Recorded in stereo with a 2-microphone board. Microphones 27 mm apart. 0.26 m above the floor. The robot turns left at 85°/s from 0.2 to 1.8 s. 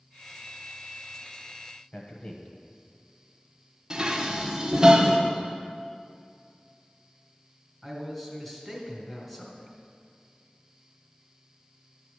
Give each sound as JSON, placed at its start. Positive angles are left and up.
{"t": 1.9, "sound": "a man speaking", "side_deg": 35, "distance_m": 1.0}
{"t": 3.9, "sound": "dishes clattering", "side_deg": -20, "distance_m": 1.1}
{"t": 7.8, "sound": "a man speaking", "side_deg": 10, "distance_m": 2.0}